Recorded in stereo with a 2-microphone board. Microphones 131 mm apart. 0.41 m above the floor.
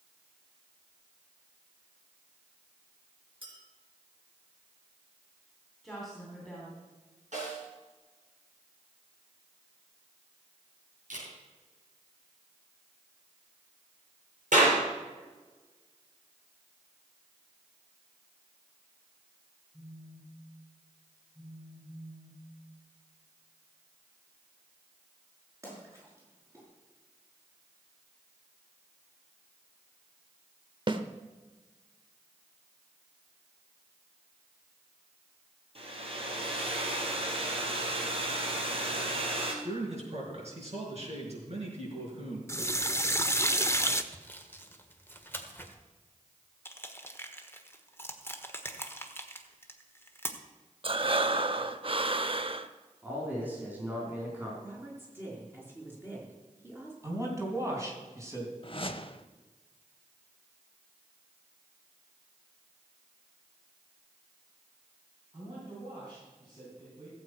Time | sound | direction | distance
3.4 | a clink | 40° right (ahead or behind) | 3.5 m
5.8 | a woman speaking | centre (ahead or behind) | 3 m
7.3 | a snare drum | 65° right (ahead or behind) | 5.5 m
11.1 | a camera shutter | 75° right (ahead or behind) | 5 m
14.5 | a clap | 80° right | 6.5 m
19.7 | a phone buzzing | 15° right (ahead or behind) | 6 m
25.6 | a splash | 25° right (ahead or behind) | 6.5 m
30.9 | a snare drum | 40° right (ahead or behind) | 0.9 m
35.8 | a hair dryer | 45° right (ahead or behind) | 2.5 m
39.6 | a man speaking | 55° right (ahead or behind) | 4.5 m
42.5 | a running tap | 20° left (ahead or behind) | 0.7 m
44.1 | sawing | 15° left (ahead or behind) | 1.4 m
46.6 | crushing | 20° left (ahead or behind) | 1.2 m
50.8 | breathing | 45° right (ahead or behind) | 0.6 m
53.0 | a man speaking | 15° right (ahead or behind) | 4 m
54.6 | a woman speaking | 15° right (ahead or behind) | 5 m
57.0 | a man speaking | 20° right (ahead or behind) | 3.5 m
58.6 | a whoosh | 45° left (ahead or behind) | 0.6 m
65.3 | a man speaking | 35° right (ahead or behind) | 4.5 m